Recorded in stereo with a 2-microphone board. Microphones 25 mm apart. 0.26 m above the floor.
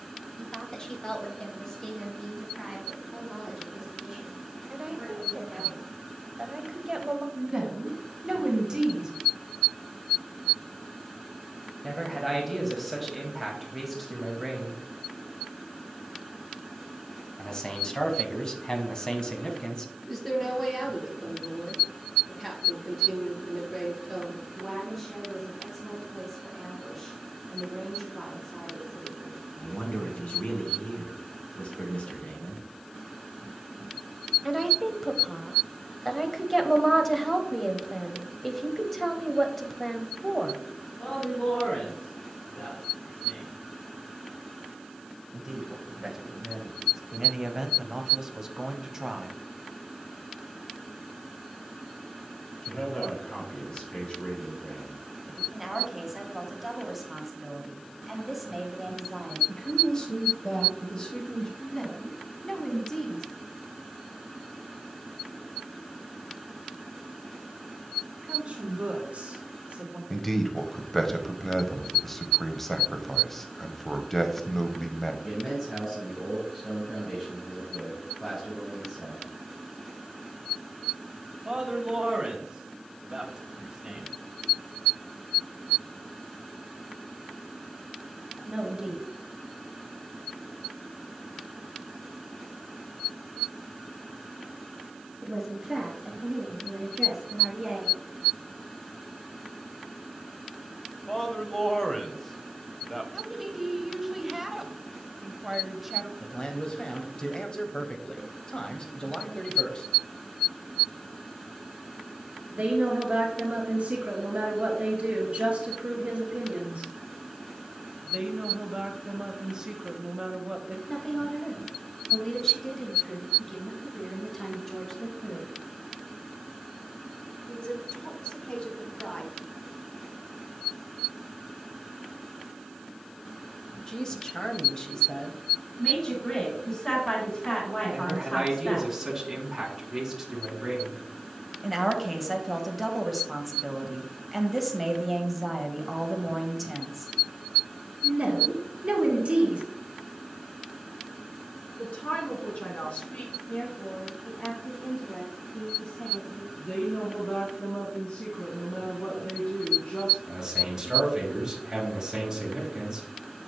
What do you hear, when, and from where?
0.4 s a woman speaking: 30° left (ahead or behind), 1.9 m; by 5.7 s centre (ahead or behind), 5.5 m
4.7 s a woman speaking: 30° right (ahead or behind), 1.0 m
7.3 s a woman speaking: 25° right (ahead or behind), 2.5 m
11.8 s a man speaking: centre (ahead or behind), 1.6 m
17.4 s a man speaking: 30° left (ahead or behind), 1.5 m
20.1 s a woman speaking: 10° left (ahead or behind), 4 m
24.6 s a woman speaking: 5° left (ahead or behind), 2.5 m
29.6 s a man speaking: 65° left (ahead or behind), 2 m
34.5 s a woman speaking: 10° left (ahead or behind), 1.0 m
41.0 s a man speaking: 70° left (ahead or behind), 4.5 m
45.3 s a man speaking: 10° right (ahead or behind), 1.1 m
47.1 s a man speaking: 20° right (ahead or behind), 1.1 m
52.6 s a man speaking: 40° left (ahead or behind), 4 m
55.5 s a woman speaking: 5° right (ahead or behind), 1.5 m
59.5 s a woman speaking: 30° left (ahead or behind), 1.2 m
61.6 s a woman speaking: 20° left (ahead or behind), 2.0 m
68.2 s a woman speaking: 60° right (ahead or behind), 2.5 m
70.1 s a man speaking: 10° left (ahead or behind), 1.0 m
75.2 s a man speaking: 20° left (ahead or behind), 4.5 m
81.5 s a man speaking: 25° right (ahead or behind), 1.6 m
88.4 s a woman speaking: 25° right (ahead or behind), 1.6 m
95.2 s a woman speaking: 5° right (ahead or behind), 3.5 m
101.1 s a man speaking: 15° left (ahead or behind), 1.1 m
103.1 s a woman speaking: 10° right (ahead or behind), 1.0 m
106.2 s a man speaking: 30° left (ahead or behind), 1.1 m
112.5 s a woman speaking: 55° right (ahead or behind), 2.5 m
118.0 s a woman speaking: 25° right (ahead or behind), 1.0 m
120.9 s a woman speaking: 15° left (ahead or behind), 1.6 m
127.5 s a woman speaking: 40° left (ahead or behind), 1.4 m
133.9 s a woman speaking: 30° left (ahead or behind), 1.4 m
135.8 s a woman speaking: 25° left (ahead or behind), 2.5 m
137.9 s a man speaking: 10° right (ahead or behind), 3 m
141.6 s a woman speaking: centre (ahead or behind), 1.3 m
148.0 s a woman speaking: 50° right (ahead or behind), 3 m
151.7 s a woman speaking: 65° left (ahead or behind), 2.5 m
153.5 s a woman speaking: 50° left (ahead or behind), 2 m
156.6 s a woman speaking: 60° left (ahead or behind), 2.5 m
160.3 s a man speaking: 20° right (ahead or behind), 3.5 m